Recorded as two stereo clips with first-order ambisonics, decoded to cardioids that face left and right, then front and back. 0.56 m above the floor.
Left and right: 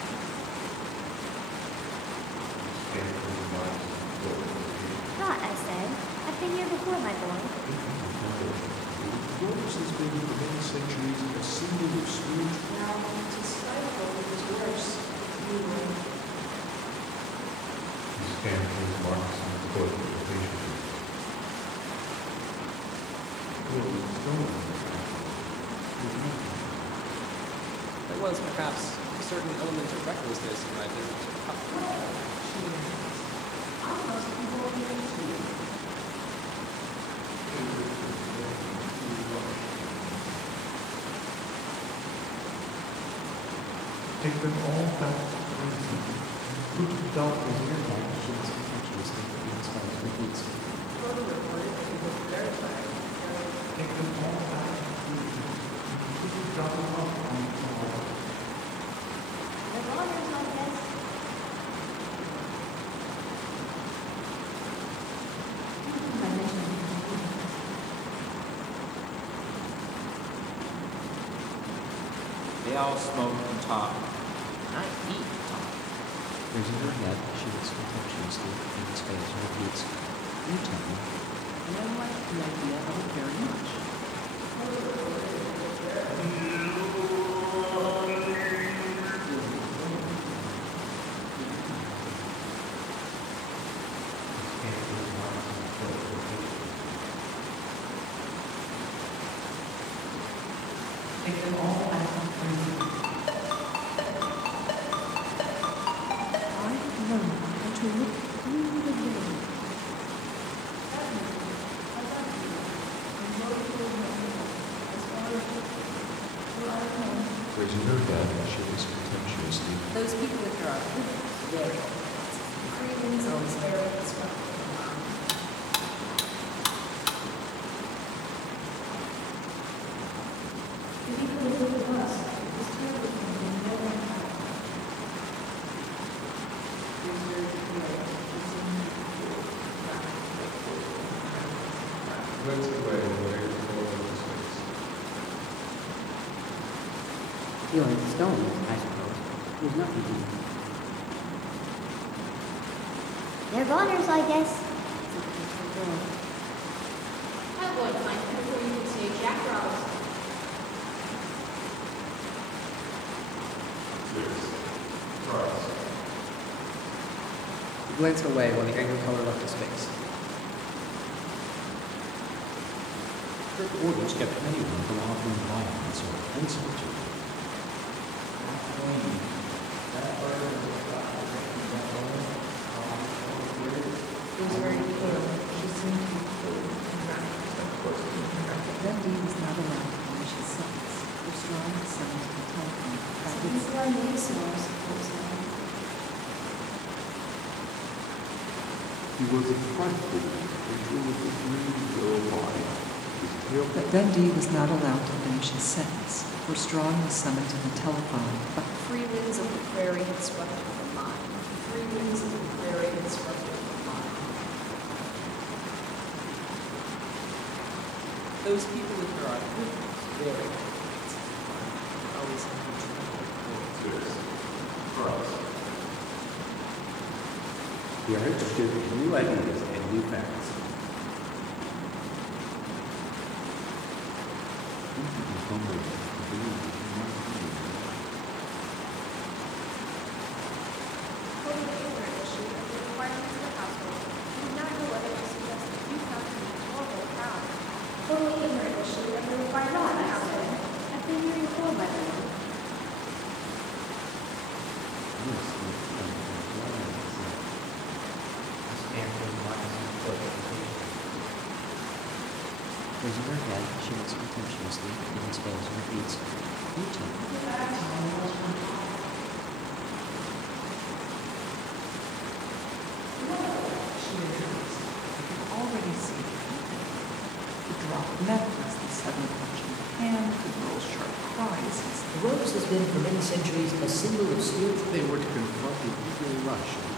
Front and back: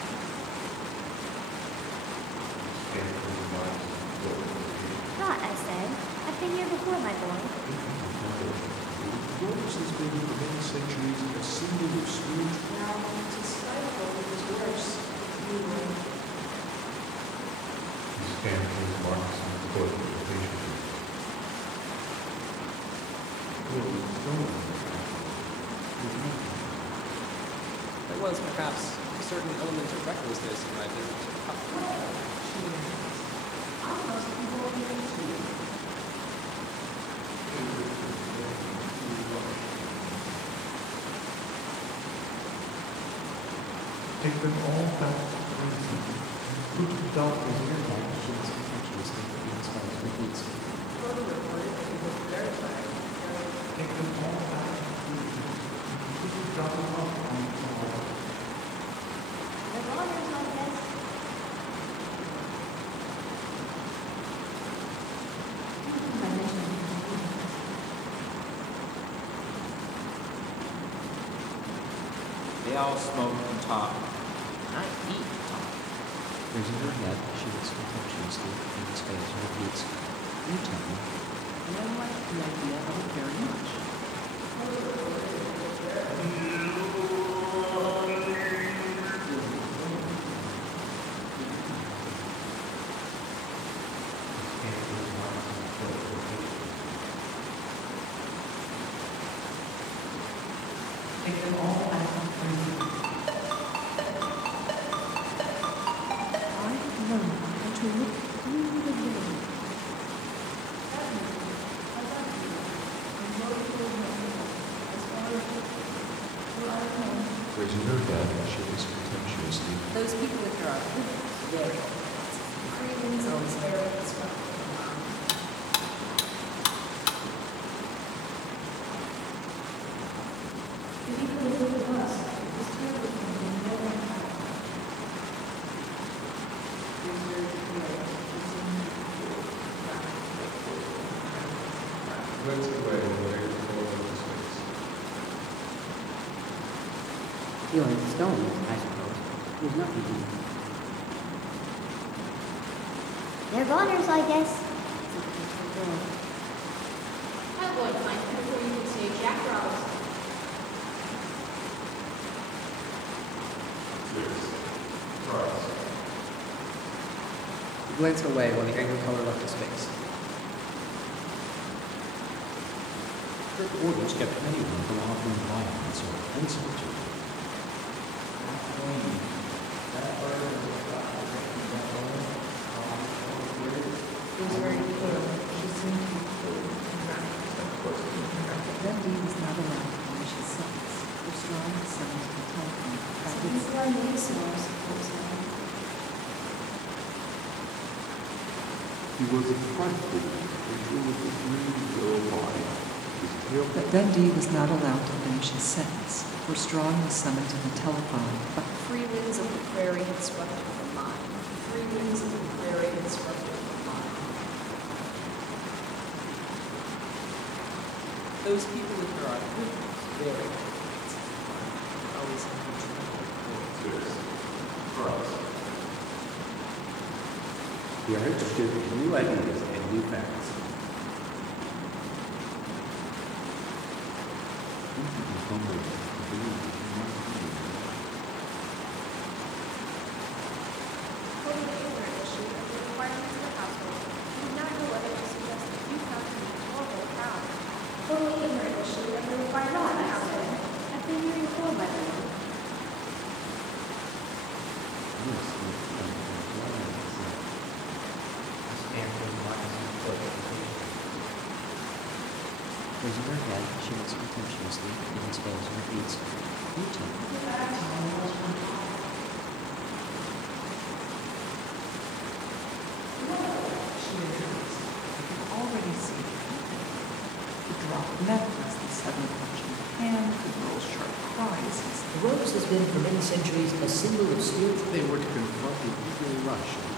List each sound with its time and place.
2.6 s a man speaking: 40° right, 5 m
5.2 s a woman speaking: 170° right, 0.6 m
7.7 s a man speaking: 75° right, 1.3 m
9.3 s a man speaking: 120° left, 1.3 m
12.7 s a woman speaking: 60° right, 2.5 m
18.2 s a man speaking: 155° left, 1.9 m
23.7 s a man speaking: 85° left, 1.5 m
28.1 s a man speaking: 55° right, 0.6 m
31.6 s a woman speaking: 110° left, 2.5 m
37.5 s a man speaking: 35° left, 3 m
44.2 s a man speaking: 10° left, 1.6 m
47.4 s a man speaking: 35° left, 0.9 m
50.9 s a woman speaking: 50° right, 1.3 m
53.8 s a man speaking: 45° right, 4.5 m
59.7 s a woman speaking: 60° left, 1.6 m
65.7 s a woman speaking: 30° left, 1.7 m
72.6 s a man speaking: 35° right, 0.7 m
76.5 s a man speaking: 100° left, 0.7 m
81.7 s a woman speaking: 55° left, 0.6 m
84.5 s a woman speaking: 10° right, 4.5 m
86.1 s singing: 45° left, 1.4 m
89.2 s a man speaking: 5° left, 4.5 m
94.4 s a man speaking: 15° left, 4.5 m
101.2 s a man speaking: 55° right, 4 m
102.8 s a ringtone: 115° left, 1.6 m
106.5 s a woman speaking: 50° left, 0.6 m
110.9 s a woman speaking: 135° left, 2 m
117.6 s a man speaking: 105° left, 1.4 m
119.9 s a man speaking: 155° left, 1.0 m
122.6 s a woman speaking: 65° left, 2.5 m
125.3 s cutlery clinking: 15° left, 0.7 m
131.1 s a woman speaking: 100° left, 3 m
137.0 s a woman speaking: 75° right, 1.4 m
142.3 s a man speaking: 155° right, 2.5 m
147.7 s a man speaking: 115° left, 0.9 m
153.5 s a woman speaking: 5° right, 0.7 m
157.6 s a woman speaking: 140° right, 1.8 m
164.1 s a man speaking: 45° right, 4 m
167.9 s a man speaking: 75° left, 0.7 m
173.6 s a man speaking: 25° right, 0.8 m
178.4 s a man speaking: 45° right, 2.5 m
184.4 s a woman speaking: 55° right, 1.8 m
188.7 s a woman speaking: 100° right, 0.6 m
193.3 s a woman speaking: straight ahead, 1.5 m
199.2 s a man speaking: 130° left, 1.2 m
203.8 s a woman speaking: 150° left, 0.6 m
208.7 s a woman speaking: 155° right, 0.7 m
211.5 s a woman speaking: 175° right, 2 m
218.4 s a man speaking: 35° right, 0.7 m
223.7 s a man speaking: 90° left, 3.5 m
228.1 s a man speaking: 125° left, 0.9 m
235.0 s a man speaking: 5° right, 0.7 m
241.4 s a woman speaking: 175° left, 1.0 m
248.1 s a woman speaking: 80° right, 1.3 m
249.7 s a woman speaking: 90° left, 1.1 m
255.0 s a man speaking: 175° left, 0.8 m
258.7 s a man speaking: 15° right, 2.5 m
263.0 s a man speaking: 5° right, 0.6 m
267.2 s a woman speaking: 15° left, 3.5 m
273.2 s a woman speaking: 30° right, 4 m
275.2 s a woman speaking: 25° right, 0.8 m
282.1 s a man speaking: 170° right, 1.6 m
284.9 s a man speaking: 15° right, 0.7 m